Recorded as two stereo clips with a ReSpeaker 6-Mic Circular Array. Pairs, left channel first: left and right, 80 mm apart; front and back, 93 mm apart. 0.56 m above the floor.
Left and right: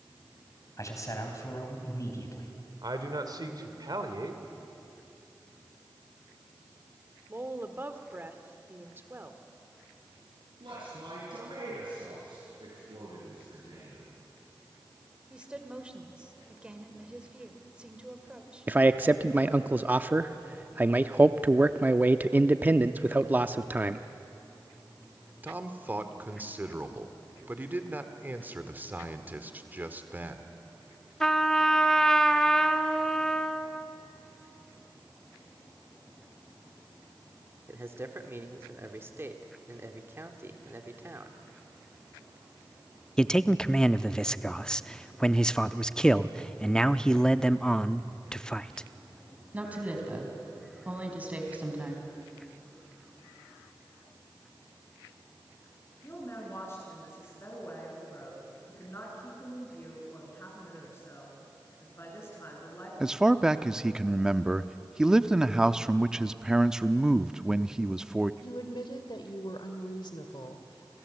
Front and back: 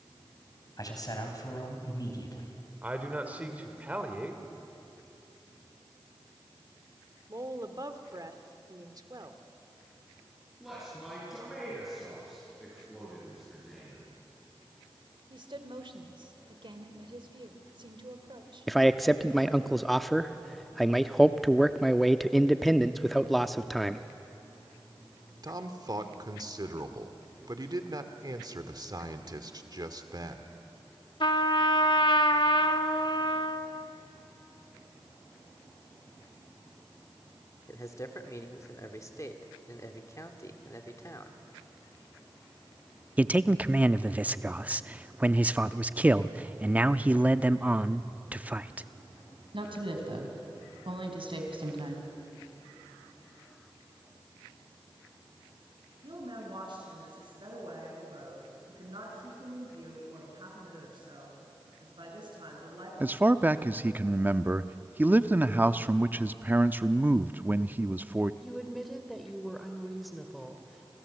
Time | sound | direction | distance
0.8 | a man speaking | 45° left | 4.5 m
2.8 | a man speaking | 110° right | 2.5 m
7.3 | a woman speaking | 145° right | 1.7 m
10.6 | a man speaking | 95° right | 7.5 m
15.3 | a woman speaking | 165° right | 2.5 m
18.7 | a man speaking | 90° right | 0.6 m
25.4 | a man speaking | 150° right | 1.7 m
31.2 | a trumpet | 5° left | 1.0 m
37.7 | a man speaking | 40° right | 1.9 m
43.2 | a man speaking | 150° left | 0.6 m
49.5 | a woman speaking | 160° right | 4 m
56.0 | a woman speaking | 145° left | 7 m
63.0 | a man speaking | 160° right | 0.6 m
68.4 | a woman speaking | 90° left | 1.7 m